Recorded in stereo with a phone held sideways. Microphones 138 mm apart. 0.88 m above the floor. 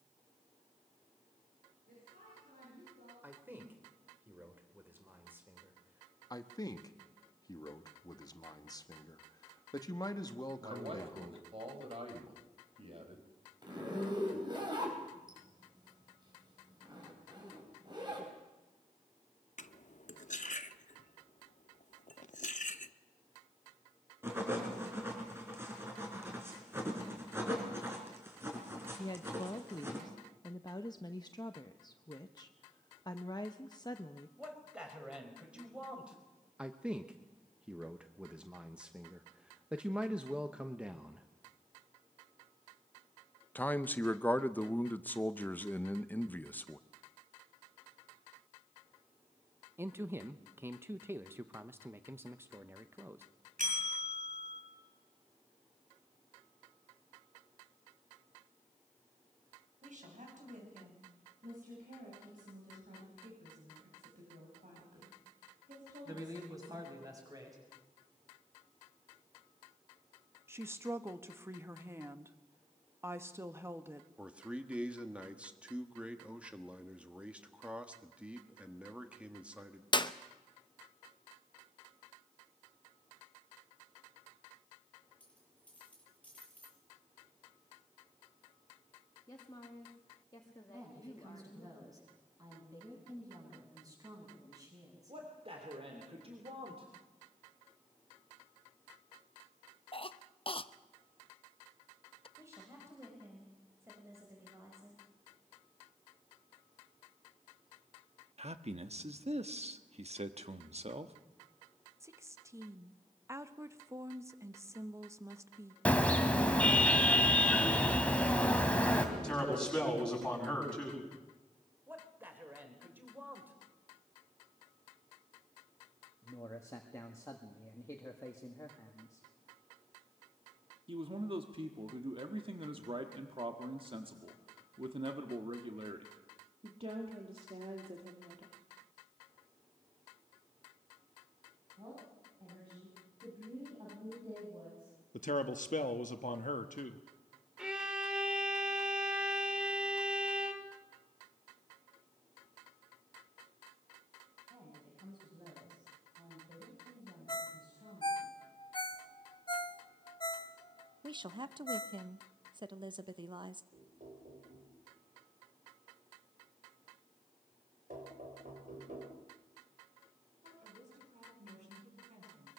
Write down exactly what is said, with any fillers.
I think, he wrote with his mind's finger. I think, he wrote with his mind's finger, that you might as well come My wife knows all that I do, he added. He had twelve leaves and about as many strawberries, which, on rising suddenly... What better end could you want? I think, he wrote with his mind's finger, that you might as well come down. Times he regarded the wounded soldiers in an envious way. Into him came two tailors who promised to make him some extraordinary clothes. We shall have to whip him. Mister Kara keeps some of his private papers in there, said the girl quietly. The relief was hardly less great. She struggled to free her hand. I still held it. For three days and nights, two great ocean liners raced across the deep and never came in sight of... Yes, Marius. Yes, Gazette. If it comes to those, I am bigger and younger and stronger than she is. What better end could you want? We shall have to whip him, said Elizabeth Eliza. Happiness is this, he said to himself. Sixteen. Outward forms and symbols must be... A terrible spell was upon her, too. What better end could you want? Nora sat down suddenly and hid her face in her hands. He was one of those people who do everything that is right and proper and sensible, with inevitable regularity. You don't understand, said Henrietta. Health, energy, the beauty of midday woods. The terrible spell was upon her, too. And if it comes to blows, I am bigger and younger and stronger. We shall have to whip him, said Elizabeth Eliza.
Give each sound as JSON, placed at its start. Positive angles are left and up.
{"t": 1.9, "sound": "a woman speaking", "side_deg": -90, "distance_m": 9.0}
{"t": 3.2, "sound": "a man speaking", "side_deg": -15, "distance_m": 3.0}
{"t": 6.3, "sound": "a man speaking", "side_deg": 25, "distance_m": 1.3}
{"t": 10.6, "sound": "a man speaking", "side_deg": -45, "distance_m": 4.0}
{"t": 13.6, "sound": "a zipper", "side_deg": -35, "distance_m": 4.5}
{"t": 19.6, "sound": "cutlery clinking", "side_deg": 65, "distance_m": 0.7}
{"t": 24.2, "sound": "writing", "side_deg": -15, "distance_m": 4.0}
{"t": 29.0, "sound": "a woman speaking", "side_deg": 30, "distance_m": 0.8}
{"t": 34.4, "sound": "a man speaking", "side_deg": -10, "distance_m": 5.0}
{"t": 36.6, "sound": "a man speaking", "side_deg": -10, "distance_m": 1.0}
{"t": 43.5, "sound": "a man speaking", "side_deg": 10, "distance_m": 0.7}
{"t": 49.8, "sound": "a man speaking", "side_deg": -20, "distance_m": 0.9}
{"t": 53.6, "sound": "a bell", "side_deg": -75, "distance_m": 4.5}
{"t": 59.8, "sound": "a woman speaking", "side_deg": -65, "distance_m": 7.0}
{"t": 61.4, "sound": "a woman speaking", "side_deg": -80, "distance_m": 6.5}
{"t": 66.0, "sound": "a man speaking", "side_deg": -25, "distance_m": 6.0}
{"t": 70.5, "sound": "a woman speaking", "side_deg": -20, "distance_m": 1.2}
{"t": 74.2, "sound": "a man speaking", "side_deg": -10, "distance_m": 1.5}
{"t": 79.9, "sound": "a clap", "side_deg": 35, "distance_m": 0.8}
{"t": 85.2, "sound": "a dropped coin", "side_deg": 10, "distance_m": 5.5}
{"t": 89.3, "sound": "a woman speaking", "side_deg": 30, "distance_m": 2.0}
{"t": 90.7, "sound": "a woman speaking", "side_deg": -25, "distance_m": 7.5}
{"t": 95.1, "sound": "a man speaking", "side_deg": -45, "distance_m": 3.0}
{"t": 99.9, "sound": "a cough", "side_deg": 40, "distance_m": 0.8}
{"t": 102.4, "sound": "a woman speaking", "side_deg": -20, "distance_m": 4.5}
{"t": 108.4, "sound": "a man speaking", "side_deg": -50, "distance_m": 1.2}
{"t": 112.0, "sound": "a woman speaking", "side_deg": -20, "distance_m": 1.1}
{"t": 115.8, "sound": "a car horn", "side_deg": 10, "distance_m": 2.0}
{"t": 119.2, "sound": "a man speaking", "side_deg": 5, "distance_m": 7.0}
{"t": 121.9, "sound": "a man speaking", "side_deg": -15, "distance_m": 3.0}
{"t": 126.2, "sound": "a man speaking", "side_deg": 20, "distance_m": 1.7}
{"t": 130.9, "sound": "a man speaking", "side_deg": -40, "distance_m": 1.5}
{"t": 136.6, "sound": "a woman speaking", "side_deg": -45, "distance_m": 2.0}
{"t": 141.8, "sound": "a woman speaking", "side_deg": -35, "distance_m": 8.5}
{"t": 145.1, "sound": "a man speaking", "side_deg": 70, "distance_m": 1.0}
{"t": 147.6, "sound": "a violin", "side_deg": -5, "distance_m": 1.8}
{"t": 154.5, "sound": "a woman speaking", "side_deg": -35, "distance_m": 5.5}
{"t": 157.3, "sound": "a ringtone", "side_deg": 35, "distance_m": 1.0}
{"t": 161.0, "sound": "a woman speaking", "side_deg": -35, "distance_m": 0.7}
{"t": 163.7, "sound": "knocking", "side_deg": -75, "distance_m": 4.0}
{"t": 170.4, "sound": "a woman speaking", "side_deg": -60, "distance_m": 9.5}